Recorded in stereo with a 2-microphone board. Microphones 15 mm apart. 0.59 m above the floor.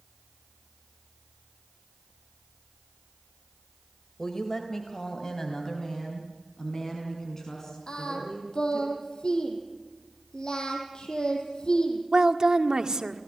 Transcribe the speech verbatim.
Will you let me call in another man, a man we can trust thoroughly? Impossible. Well done, my servant.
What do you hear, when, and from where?
4.2 s a woman speaking: 30° left (ahead or behind), 2.5 m
7.9 s singing: 55° left (ahead or behind), 4.5 m
12.1 s a woman speaking: 45° right (ahead or behind), 1.8 m